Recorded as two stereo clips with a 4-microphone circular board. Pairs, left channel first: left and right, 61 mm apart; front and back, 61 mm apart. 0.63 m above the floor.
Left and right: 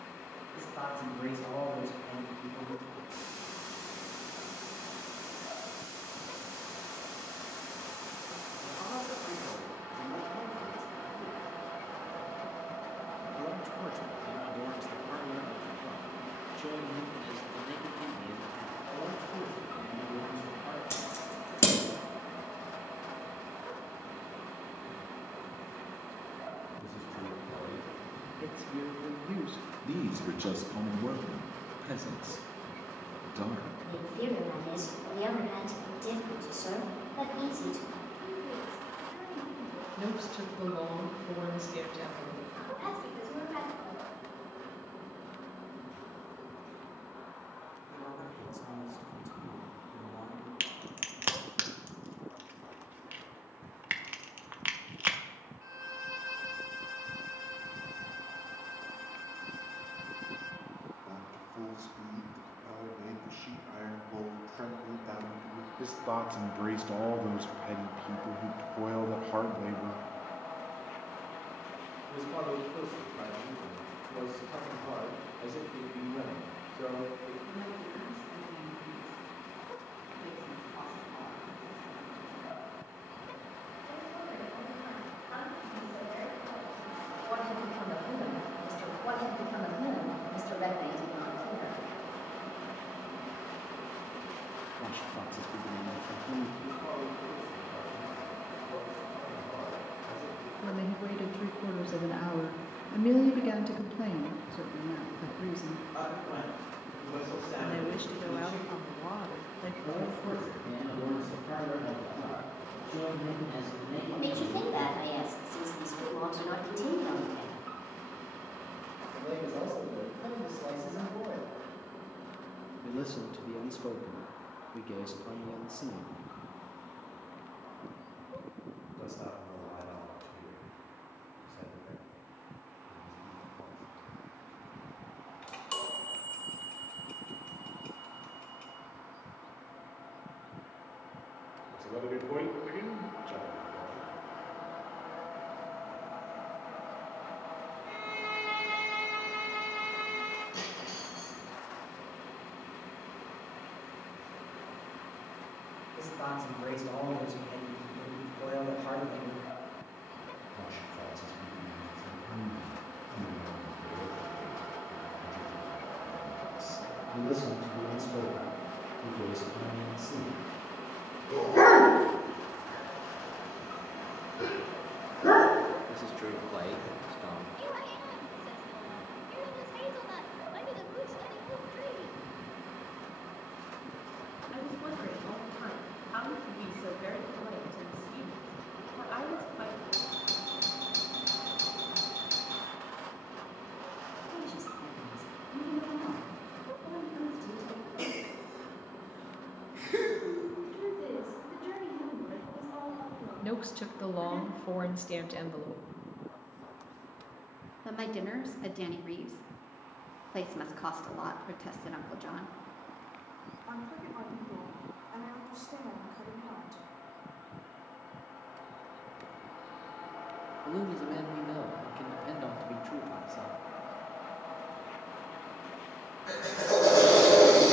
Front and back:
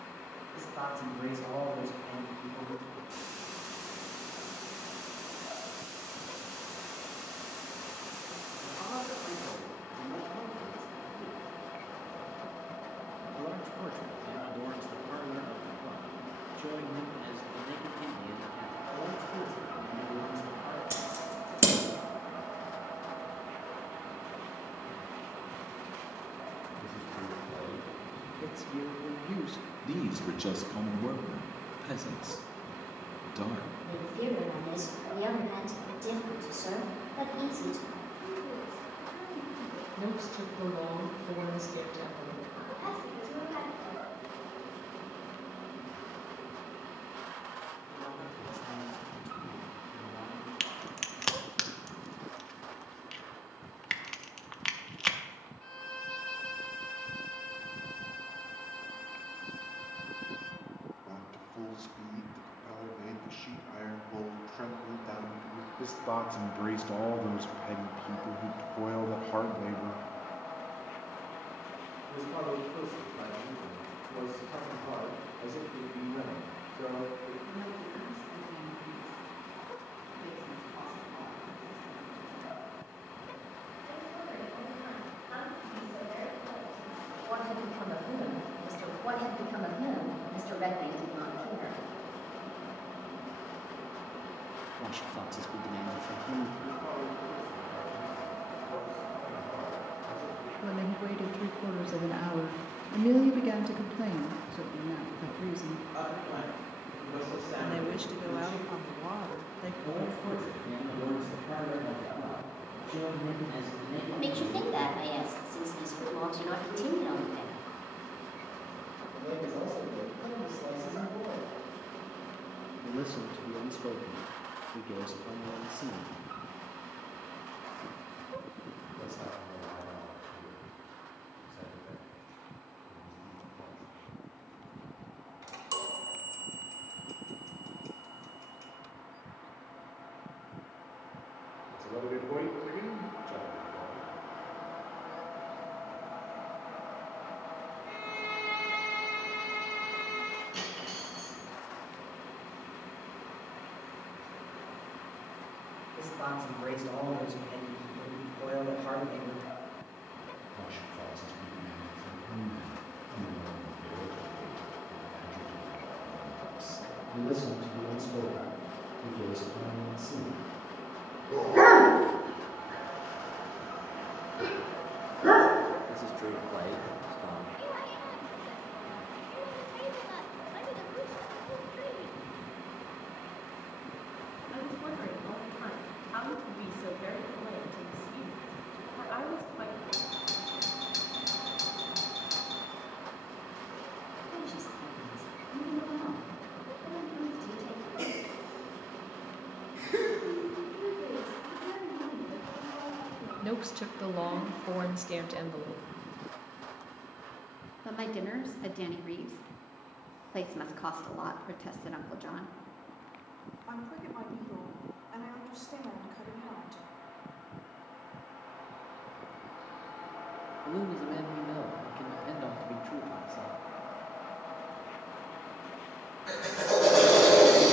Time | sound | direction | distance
0.5 | a man speaking | 145° left | 3.5 m
3.1 | a hiss | 95° left | 4 m
8.5 | a man speaking | 70° left | 1.6 m
13.4 | a man speaking | 175° right | 0.7 m
18.9 | a man speaking | 155° left | 2.5 m
20.9 | scissors | 130° left | 2 m
26.8 | a man speaking | 105° left | 3 m
28.4 | a woman speaking | 100° right | 0.5 m
29.8 | a man speaking | 105° right | 0.8 m
33.8 | a woman speaking | 135° left | 2.5 m
38.0 | a woman speaking | 20° right | 1.2 m
40.0 | a woman speaking | 165° right | 2.0 m
42.5 | a woman speaking | straight behind | 2.5 m
47.9 | a man speaking | 80° left | 1.5 m
50.6 | a crack | 70° right | 0.5 m
55.6 | a violin | 70° right | 1.0 m
61.0 | a man speaking | 75° right | 1.0 m
65.8 | a man speaking | 45° right | 0.5 m
72.1 | a man speaking | 170° right | 1.9 m
77.5 | a woman speaking | 145° left | 4 m
83.8 | a woman speaking | 105° left | 3.5 m
87.3 | a woman speaking | 170° left | 3 m
89.0 | a woman speaking | 120° left | 3 m
94.8 | a man speaking | 100° left | 0.7 m
96.6 | a man speaking | 80° left | 1.8 m
100.6 | a woman speaking | 130° left | 0.5 m
105.9 | a woman speaking | 150° left | 3.5 m
107.6 | a woman speaking | 120° left | 0.6 m
109.8 | a man speaking | 110° left | 3.5 m
114.1 | a woman speaking | 75° left | 1.5 m
119.1 | a man speaking | 135° right | 2.5 m
122.8 | a man speaking | 135° left | 0.6 m
129.0 | a man speaking | 110° left | 4 m
135.4 | a chime | 160° left | 1.0 m
141.7 | a man speaking | 160° right | 2 m
147.9 | a violin | 150° right | 1.9 m
150.5 | cutlery clinking | 95° left | 3.5 m
156.0 | a man speaking | 105° left | 3 m
160.5 | a man speaking | 105° left | 3 m
167.1 | a man speaking | 100° left | 4 m
171.3 | a dog barking | 105° left | 2.5 m
175.9 | a man speaking | 170° right | 0.9 m
177.6 | a woman speaking | 20° left | 0.6 m
184.5 | a woman speaking | 40° left | 1.2 m
189.9 | a doorbell | 100° right | 1.8 m
194.3 | a woman speaking | 90° left | 4 m
198.0 | a gasp | 135° right | 1.5 m
200.6 | a woman speaking | 165° right | 1.5 m
203.4 | a woman speaking | 120° left | 0.5 m
207.8 | a woman speaking | 40° left | 0.7 m
213.7 | a woman speaking | 95° right | 1.5 m
220.7 | a man speaking | 25° left | 0.7 m
226.3 | a drill | 95° left | 3.5 m